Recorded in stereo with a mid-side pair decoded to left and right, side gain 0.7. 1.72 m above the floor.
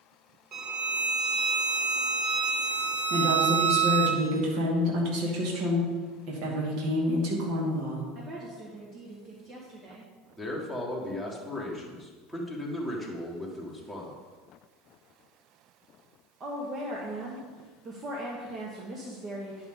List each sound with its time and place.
0.5 s a violin: 50° right, 1.5 m
3.1 s a woman speaking: 60° right, 2.5 m
8.2 s a woman speaking: 40° right, 1.8 m
10.4 s a man speaking: 5° right, 1.9 m
16.4 s a woman speaking: 35° right, 1.4 m